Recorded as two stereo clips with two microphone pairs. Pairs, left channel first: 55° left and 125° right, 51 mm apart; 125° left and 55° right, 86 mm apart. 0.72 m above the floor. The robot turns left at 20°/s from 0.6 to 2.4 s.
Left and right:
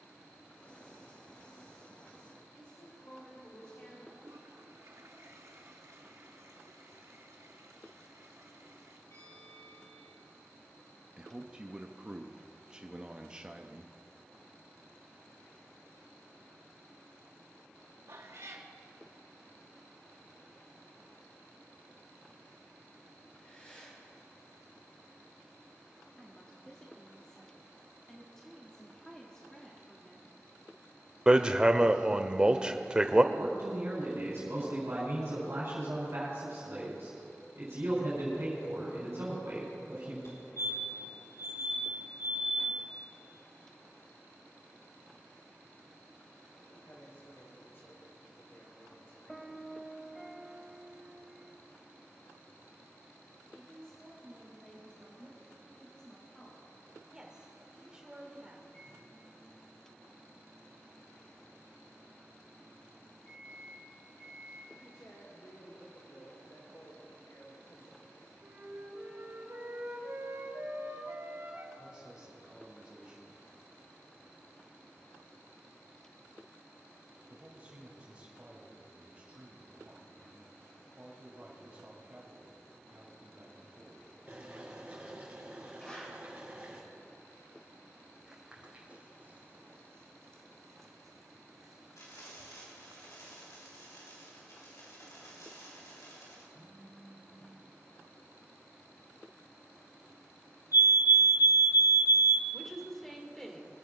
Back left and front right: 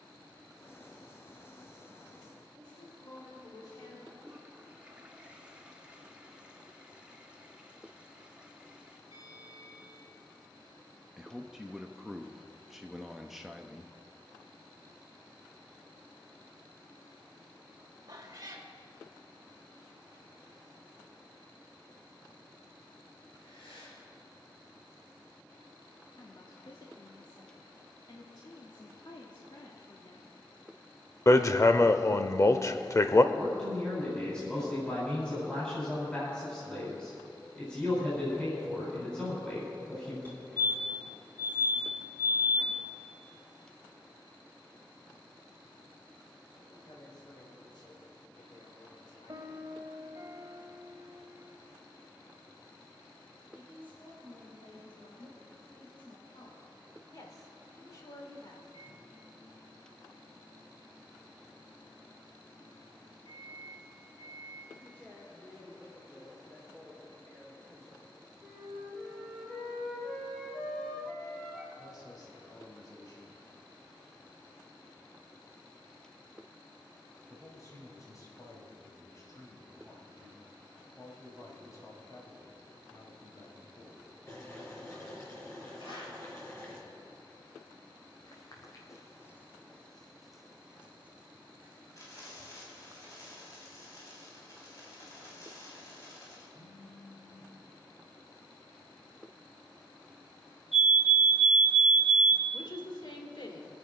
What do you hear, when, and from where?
2.5 s a woman speaking: 95° left, 3.5 m
4.1 s a toilet flushing: 135° right, 1.2 m
9.1 s a bell: 95° left, 5 m
11.2 s a man speaking: 150° right, 0.6 m
18.1 s a cat meowing: 105° right, 1.6 m
23.3 s breathing: 125° left, 4.5 m
26.2 s a woman speaking: 135° left, 1.2 m
31.3 s hammering: 170° left, 0.6 m
33.3 s a man speaking: 160° right, 4 m
40.2 s a fire alarm: 60° left, 3.5 m
46.6 s a man speaking: 100° left, 3 m
49.3 s a piano: 30° right, 0.8 m
53.5 s a woman speaking: 135° left, 3.5 m
57.1 s a woman speaking: 165° left, 2.5 m
58.7 s a microwave: 120° left, 3 m
64.7 s a man speaking: 60° left, 2 m
68.4 s a flute: 155° right, 3 m
71.8 s a man speaking: 165° left, 4 m
77.3 s a man speaking: 175° left, 4 m
84.3 s boiling: 175° left, 4 m
85.8 s a clap: 125° left, 4.5 m
88.2 s footsteps: 160° left, 2.5 m; by 93.0 s 110° right, 4 m
92.0 s frying: 75° left, 4 m
96.5 s a phone buzzing: 155° left, 2.0 m
100.7 s a fire alarm: 145° right, 4 m
102.5 s a woman speaking: 145° left, 1.9 m